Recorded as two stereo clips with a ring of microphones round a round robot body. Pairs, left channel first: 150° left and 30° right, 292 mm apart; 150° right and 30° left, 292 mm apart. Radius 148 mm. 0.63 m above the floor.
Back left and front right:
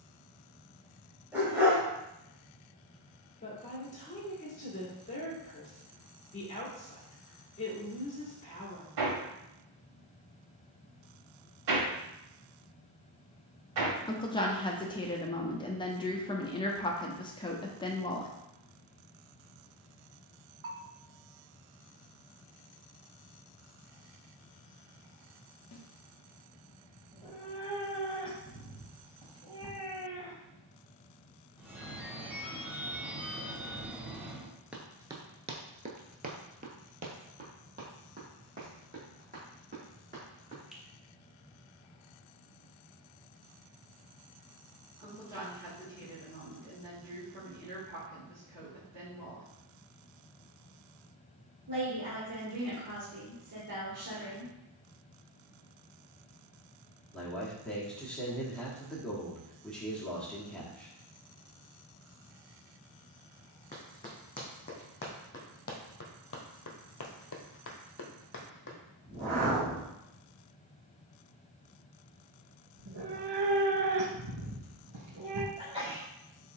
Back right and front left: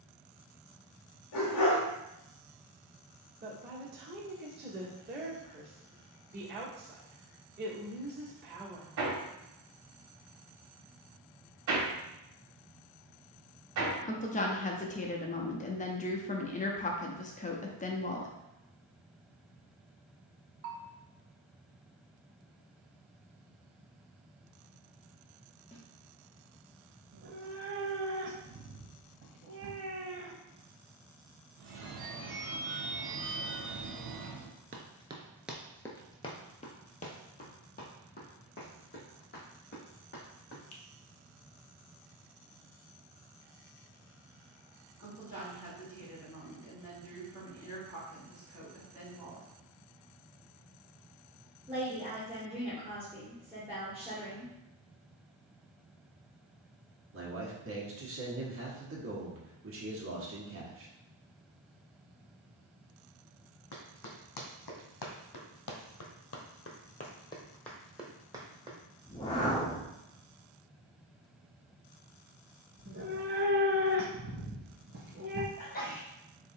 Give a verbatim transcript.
But by the time it gets to the third person, the outsider, it loses power over him. Uncle John hesitated a moment and then drew from an inner pocket of his coat a thin wallet. Uncle John hesitated a moment and then drew from an inner pocket of his coat a thin wallet. Lady Alexandrina Crosby, said Belle, shuddering. My wife begs to send him half of the gold which he has lost in cash.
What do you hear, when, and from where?
1.3 s a dog barking: 115° right, 1.5 m
3.4 s a woman speaking: 85° left, 1.3 m
9.0 s hammering: 5° right, 1.3 m
14.1 s a woman speaking: 160° right, 0.6 m
20.6 s a bell: 10° left, 0.9 m
25.7 s a snare drum: 150° left, 0.8 m
27.1 s a cat meowing: 80° left, 0.8 m
31.6 s a phone ringing: 55° left, 0.8 m
34.7 s running footsteps: 50° left, 0.6 m; by 40.6 s 95° right, 3 m
40.7 s a finger snap: 120° right, 0.8 m
45.0 s a woman speaking: 90° right, 2.5 m
51.7 s a woman speaking: 55° right, 1.8 m
57.1 s a man speaking: 65° left, 1.3 m
63.7 s running footsteps: 130° right, 1.8 m; by 68.8 s 100° left, 1.2 m
69.0 s a whoosh: 80° right, 1.8 m
72.8 s a cat meowing: 20° right, 1.0 m
75.6 s a sneeze: 95° right, 1.5 m